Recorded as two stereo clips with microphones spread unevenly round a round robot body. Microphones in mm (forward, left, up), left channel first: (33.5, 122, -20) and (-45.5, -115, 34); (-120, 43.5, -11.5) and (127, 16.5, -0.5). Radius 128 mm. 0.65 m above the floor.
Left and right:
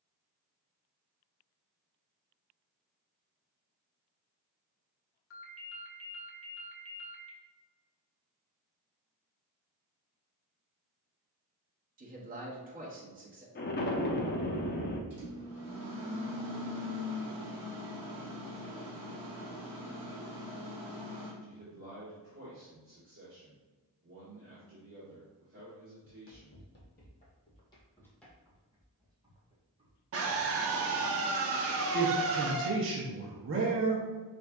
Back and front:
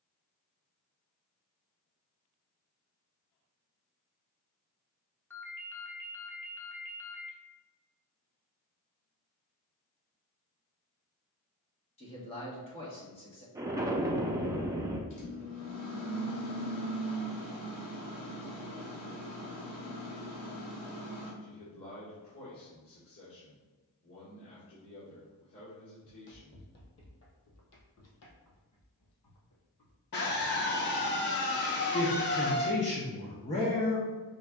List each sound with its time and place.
5.3 s a ringtone: 95° left, 1.2 m
12.0 s a man speaking: 155° right, 1.1 m
13.6 s an explosion: 70° left, 0.6 m
15.1 s a microwave: 160° right, 1.9 m
21.4 s a man speaking: 155° right, 1.6 m
26.0 s running footsteps: 110° left, 1.6 m; by 30.0 s 165° right, 1.9 m
30.1 s a scream: 145° right, 0.9 m
31.9 s a man speaking: 135° right, 0.7 m